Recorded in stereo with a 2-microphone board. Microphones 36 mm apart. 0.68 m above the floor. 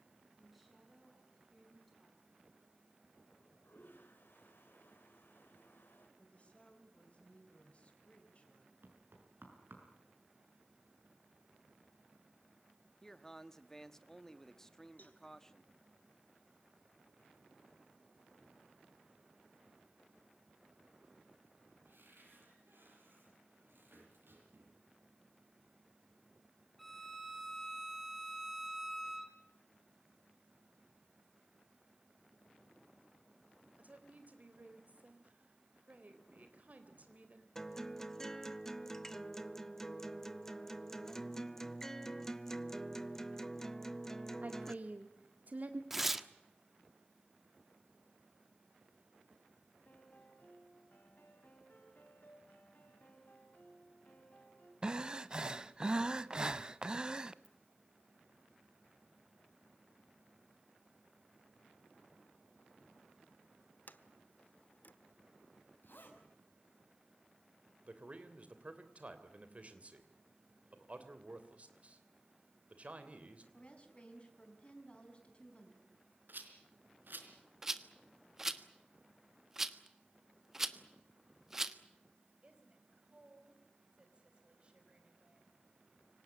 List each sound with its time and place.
0.4 s a woman speaking: centre (ahead or behind), 8 m
3.3 s a toilet flushing: 70° left (ahead or behind), 3 m
6.2 s a woman speaking: 35° left (ahead or behind), 4.5 m
8.8 s knocking: 75° right (ahead or behind), 6 m
13.0 s a man speaking: 10° left (ahead or behind), 1.3 m
15.0 s a cowbell: 50° left (ahead or behind), 2.5 m
21.9 s a cupboard door: 85° right, 8 m
26.8 s a violin: 5° left (ahead or behind), 2.5 m
33.8 s a woman speaking: 45° right (ahead or behind), 3.5 m
37.5 s a guitar: 10° left (ahead or behind), 0.8 m
44.4 s a woman speaking: 50° right (ahead or behind), 1.7 m
45.9 s tearing paper: 5° right (ahead or behind), 1.1 m
49.9 s a piano: 50° left (ahead or behind), 3.5 m
54.8 s breathing: 20° right (ahead or behind), 0.6 m
57.4 s a ringtone: centre (ahead or behind), 6 m
63.9 s a sliding door: 55° left (ahead or behind), 0.9 m
65.8 s a zipper: 65° left (ahead or behind), 5.5 m
67.8 s a man speaking: 40° right (ahead or behind), 3 m
73.5 s a woman speaking: 30° left (ahead or behind), 5 m
76.3 s a rattle: 65° right (ahead or behind), 4 m
77.6 s a rattle: 15° right (ahead or behind), 1.3 m
82.4 s a woman speaking: 30° right (ahead or behind), 5 m